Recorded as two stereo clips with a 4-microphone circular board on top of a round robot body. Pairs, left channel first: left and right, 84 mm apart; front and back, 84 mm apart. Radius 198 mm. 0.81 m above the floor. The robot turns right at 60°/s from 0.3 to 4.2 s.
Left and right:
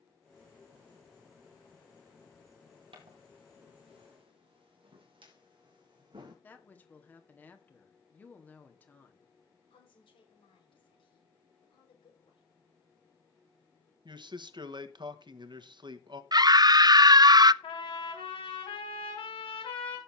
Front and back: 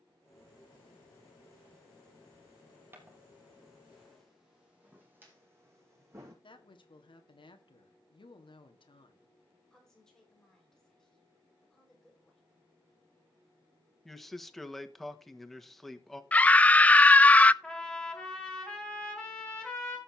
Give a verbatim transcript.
That which will happen after, you will know in time. Concentrate your minds on the good one. Your sister lay talking in her sleep. Oh.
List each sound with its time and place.
2.9 s footsteps: 115° right, 1.5 m; by 6.3 s 125° right, 3 m
6.4 s a woman speaking: 20° left, 1.8 m
9.7 s a woman speaking: 80° left, 5.5 m
14.1 s a man speaking: 90° right, 1.6 m
16.3 s a scream: 70° right, 0.6 m
17.6 s a trumpet: 80° left, 3 m